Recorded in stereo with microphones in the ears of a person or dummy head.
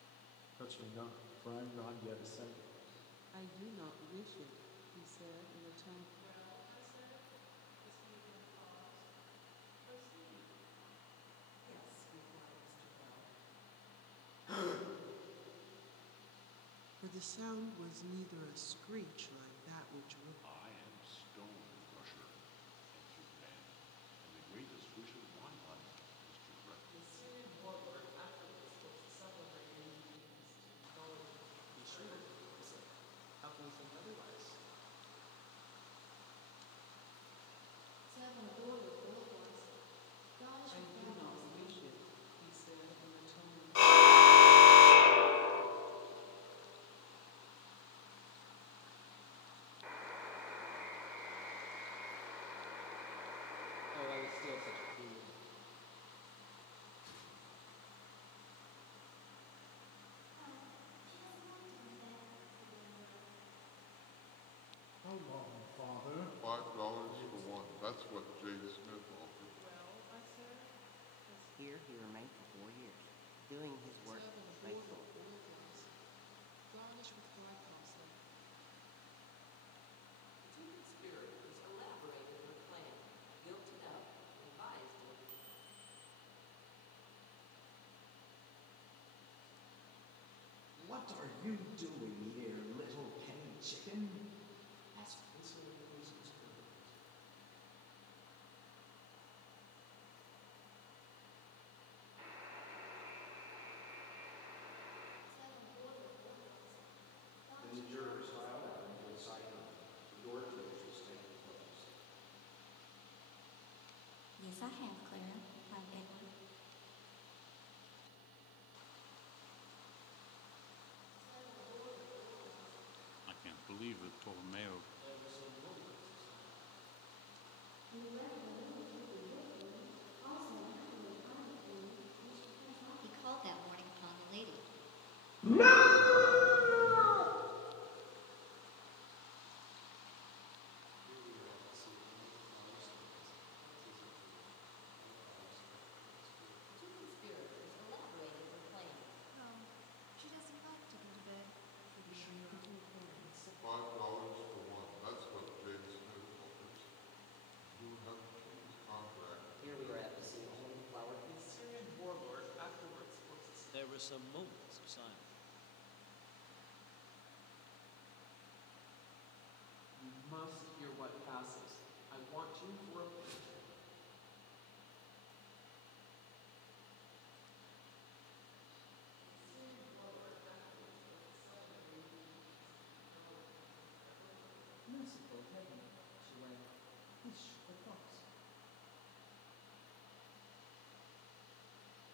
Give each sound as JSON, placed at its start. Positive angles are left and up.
{"t": 0.6, "sound": "a man speaking", "side_deg": 20, "distance_m": 1.6}
{"t": 3.3, "sound": "a woman speaking", "side_deg": -20, "distance_m": 0.7}
{"t": 6.2, "sound": "a woman speaking", "side_deg": -60, "distance_m": 4.0}
{"t": 11.6, "sound": "a woman speaking", "side_deg": 70, "distance_m": 4.0}
{"t": 14.5, "sound": "a gasp", "side_deg": 25, "distance_m": 1.6}
{"t": 17.0, "sound": "a woman speaking", "side_deg": -75, "distance_m": 0.7}
{"t": 20.4, "sound": "a man speaking", "side_deg": -5, "distance_m": 1.6}
{"t": 26.9, "sound": "a woman speaking", "side_deg": -15, "distance_m": 3.5}
{"t": 31.8, "sound": "a man speaking", "side_deg": -20, "distance_m": 1.6}
{"t": 38.1, "sound": "a woman speaking", "side_deg": -45, "distance_m": 1.3}
{"t": 40.7, "sound": "a woman speaking", "side_deg": 50, "distance_m": 2.0}
{"t": 43.8, "sound": "a car horn", "side_deg": 80, "distance_m": 2.0}
{"t": 49.8, "sound": "a buzzer", "side_deg": -10, "distance_m": 1.2}
{"t": 53.9, "sound": "a man speaking", "side_deg": -5, "distance_m": 0.8}
{"t": 57.0, "sound": "a whoosh", "side_deg": 80, "distance_m": 4.0}
{"t": 60.3, "sound": "a woman speaking", "side_deg": -60, "distance_m": 4.5}
{"t": 65.0, "sound": "a man speaking", "side_deg": 60, "distance_m": 1.0}
{"t": 66.4, "sound": "a man speaking", "side_deg": 5, "distance_m": 1.4}
{"t": 69.6, "sound": "a woman speaking", "side_deg": -5, "distance_m": 1.3}
{"t": 71.6, "sound": "a man speaking", "side_deg": -15, "distance_m": 0.6}
{"t": 74.1, "sound": "a woman speaking", "side_deg": -60, "distance_m": 1.2}
{"t": 80.4, "sound": "a woman speaking", "side_deg": 85, "distance_m": 3.0}
{"t": 85.3, "sound": "a chime", "side_deg": -40, "distance_m": 2.5}
{"t": 90.8, "sound": "a man speaking", "side_deg": -25, "distance_m": 1.3}
{"t": 95.3, "sound": "a man speaking", "side_deg": 80, "distance_m": 5.5}
{"t": 102.2, "sound": "a buzzer", "side_deg": -20, "distance_m": 3.5}
{"t": 105.3, "sound": "a woman speaking", "side_deg": 55, "distance_m": 5.5}
{"t": 107.6, "sound": "a man speaking", "side_deg": 15, "distance_m": 3.5}
{"t": 114.4, "sound": "a woman speaking", "side_deg": 75, "distance_m": 1.8}
{"t": 121.2, "sound": "a woman speaking", "side_deg": -50, "distance_m": 6.5}
{"t": 123.3, "sound": "a man speaking", "side_deg": 35, "distance_m": 0.5}
{"t": 125.0, "sound": "a man speaking", "side_deg": -25, "distance_m": 3.5}
{"t": 127.9, "sound": "a woman speaking", "side_deg": -70, "distance_m": 2.5}
{"t": 133.0, "sound": "a woman speaking", "side_deg": -40, "distance_m": 1.0}
{"t": 135.4, "sound": "a scream", "side_deg": 20, "distance_m": 1.4}
{"t": 141.1, "sound": "a man speaking", "side_deg": -70, "distance_m": 3.0}
{"t": 146.7, "sound": "a woman speaking", "side_deg": 35, "distance_m": 4.5}
{"t": 149.3, "sound": "a woman speaking", "side_deg": -65, "distance_m": 0.8}
{"t": 152.1, "sound": "a woman speaking", "side_deg": 55, "distance_m": 1.3}
{"t": 153.6, "sound": "a man speaking", "side_deg": 55, "distance_m": 3.5}
{"t": 159.6, "sound": "a man speaking", "side_deg": -15, "distance_m": 3.5}
{"t": 161.2, "sound": "a woman speaking", "side_deg": 15, "distance_m": 3.0}
{"t": 163.7, "sound": "a man speaking", "side_deg": 55, "distance_m": 0.7}
{"t": 170.0, "sound": "a woman speaking", "side_deg": 25, "distance_m": 2.0}
{"t": 173.1, "sound": "a whoosh", "side_deg": -55, "distance_m": 2.5}
{"t": 179.2, "sound": "a woman speaking", "side_deg": -65, "distance_m": 4.5}
{"t": 184.9, "sound": "a man speaking", "side_deg": 75, "distance_m": 1.6}